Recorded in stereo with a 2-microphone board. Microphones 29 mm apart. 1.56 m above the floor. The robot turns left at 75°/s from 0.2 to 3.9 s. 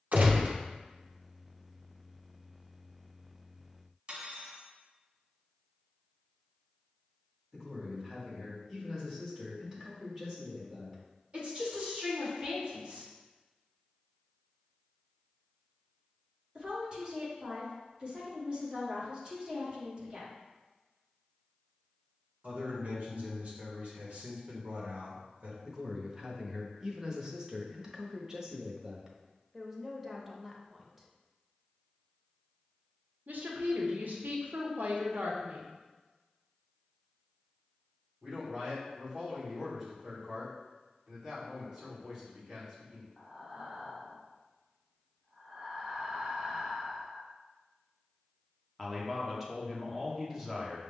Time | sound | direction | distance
0.1 | a gunshot | 65° right (ahead or behind) | 0.7 m
4.1 | cutlery clinking | 35° right (ahead or behind) | 1.5 m
7.5 | a man speaking | 20° right (ahead or behind) | 1.9 m
11.3 | a woman speaking | 35° right (ahead or behind) | 1.8 m
16.6 | a woman speaking | 35° right (ahead or behind) | 1.4 m
22.4 | a man speaking | 55° right (ahead or behind) | 1.1 m
25.6 | a man speaking | 15° right (ahead or behind) | 0.8 m
29.5 | a woman speaking | 5° right (ahead or behind) | 0.8 m
33.3 | a woman speaking | 70° right (ahead or behind) | 0.9 m
38.2 | a man speaking | 25° right (ahead or behind) | 2 m
43.2 | breathing | 20° right (ahead or behind) | 0.7 m
48.8 | a man speaking | 15° right (ahead or behind) | 1.0 m